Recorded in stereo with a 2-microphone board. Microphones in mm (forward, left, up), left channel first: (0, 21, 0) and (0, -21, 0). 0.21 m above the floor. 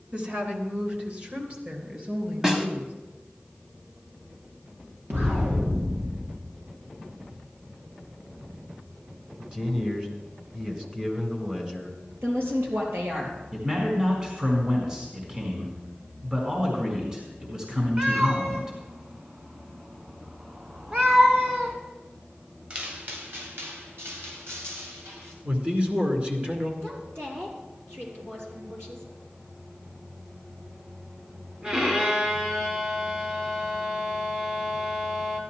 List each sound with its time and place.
0.1 s a woman speaking: 35° right (ahead or behind), 2 m; by 2.9 s 45° right (ahead or behind), 4 m
2.4 s a snare drum: 15° right (ahead or behind), 1.1 m
5.1 s an explosion: 70° right (ahead or behind), 4 m
9.4 s a man speaking: 25° right (ahead or behind), 1.6 m
12.2 s a woman speaking: 75° right (ahead or behind), 4 m
13.5 s a man speaking: 20° right (ahead or behind), 2 m
18.0 s a cat meowing: 25° right (ahead or behind), 2 m
22.7 s footsteps: 35° right (ahead or behind), 2 m; by 25.3 s 85° right, 4 m
25.4 s a man speaking: 35° right (ahead or behind), 2 m
26.8 s a woman speaking: 70° right (ahead or behind), 5 m
31.6 s a violin: 25° right (ahead or behind), 2 m